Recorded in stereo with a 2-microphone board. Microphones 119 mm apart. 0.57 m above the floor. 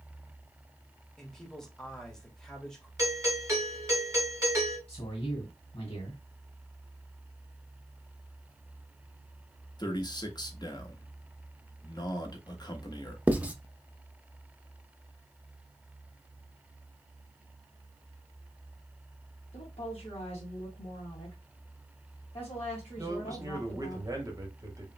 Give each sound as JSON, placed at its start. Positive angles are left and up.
{"t": 1.2, "sound": "a man speaking", "side_deg": 5, "distance_m": 1.2}
{"t": 3.0, "sound": "a doorbell", "side_deg": -25, "distance_m": 1.7}
{"t": 4.9, "sound": "a man speaking", "side_deg": 50, "distance_m": 3.0}
{"t": 9.8, "sound": "a man speaking", "side_deg": 35, "distance_m": 0.9}
{"t": 13.3, "sound": "writing", "side_deg": -15, "distance_m": 0.5}
{"t": 19.5, "sound": "a woman speaking", "side_deg": 60, "distance_m": 2.5}
{"t": 23.0, "sound": "a man speaking", "side_deg": -30, "distance_m": 1.1}